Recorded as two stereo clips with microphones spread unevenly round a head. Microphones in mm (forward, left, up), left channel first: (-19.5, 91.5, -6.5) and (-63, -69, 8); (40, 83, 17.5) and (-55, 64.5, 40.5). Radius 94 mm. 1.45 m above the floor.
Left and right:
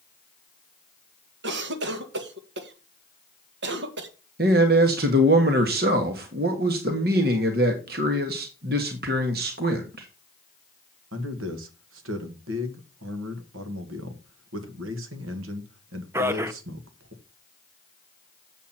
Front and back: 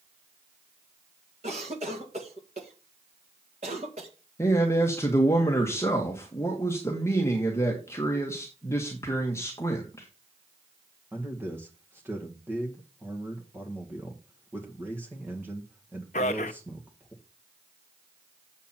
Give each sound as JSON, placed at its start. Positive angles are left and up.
{"t": 1.4, "sound": "a cough", "azimuth_deg": -120, "distance_m": 1.9}
{"t": 4.4, "sound": "a man speaking", "azimuth_deg": -60, "distance_m": 1.5}
{"t": 11.1, "sound": "a man speaking", "azimuth_deg": -90, "distance_m": 1.9}
{"t": 16.1, "sound": "a man speaking", "azimuth_deg": -30, "distance_m": 0.7}